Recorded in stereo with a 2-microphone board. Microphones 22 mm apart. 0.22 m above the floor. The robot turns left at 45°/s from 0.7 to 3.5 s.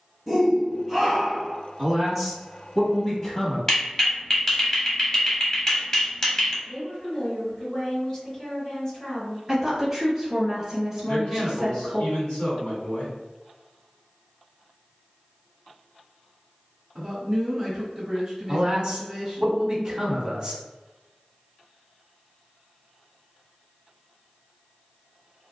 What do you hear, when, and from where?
0.3 s a shout: straight ahead, 1.8 m; by 1.6 s 40° right, 1.8 m
1.8 s a man speaking: 140° right, 1.4 m; by 3.6 s 140° left, 1.4 m
3.7 s a clap: 20° left (ahead or behind), 0.9 m
6.6 s a woman speaking: 10° left (ahead or behind), 1.8 m
9.5 s a woman speaking: 15° right (ahead or behind), 1.5 m
11.1 s a man speaking: 40° left (ahead or behind), 1.9 m
16.9 s a man speaking: 20° right (ahead or behind), 1.2 m
18.5 s a man speaking: 30° right (ahead or behind), 1.3 m